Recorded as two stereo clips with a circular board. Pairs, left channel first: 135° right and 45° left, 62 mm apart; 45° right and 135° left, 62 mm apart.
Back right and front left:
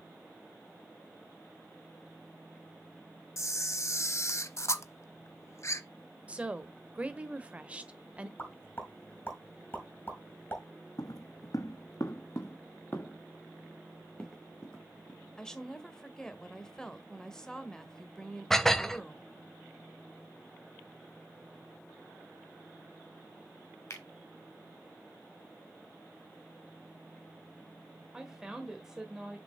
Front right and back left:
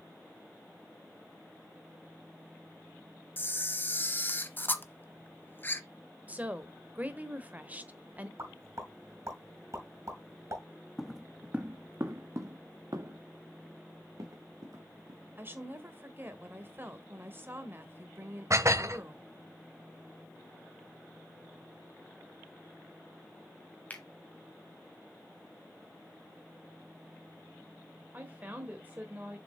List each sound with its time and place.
3.4 s a camera shutter: 100° right, 0.8 m
6.3 s a woman speaking: 100° left, 0.9 m
8.4 s a pop: 170° left, 4.5 m
11.0 s footsteps: 135° right, 0.9 m; by 15.2 s 145° left, 2.5 m
15.4 s a woman speaking: 155° left, 1.3 m
18.5 s dishes clattering: 145° left, 0.9 m
23.9 s a finger snap: 105° right, 2 m
28.1 s a woman speaking: 120° left, 1.5 m